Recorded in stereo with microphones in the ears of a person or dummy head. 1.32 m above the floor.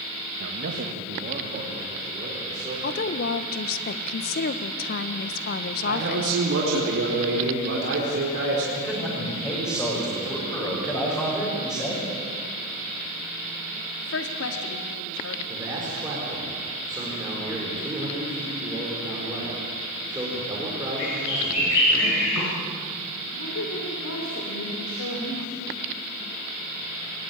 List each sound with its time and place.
0.4 s a man speaking: 70° right (ahead or behind), 1.9 m; by 2.7 s 35° right (ahead or behind), 4.5 m
2.8 s a woman speaking: 50° left (ahead or behind), 1.1 m
5.8 s a man speaking: 70° right (ahead or behind), 4 m
8.7 s a man speaking: 15° left (ahead or behind), 5 m
14.0 s a woman speaking: 70° left (ahead or behind), 2 m
15.5 s a man speaking: 20° right (ahead or behind), 4.5 m
21.0 s a bird: 75° left (ahead or behind), 7 m
23.3 s a woman speaking: 75° left (ahead or behind), 3.5 m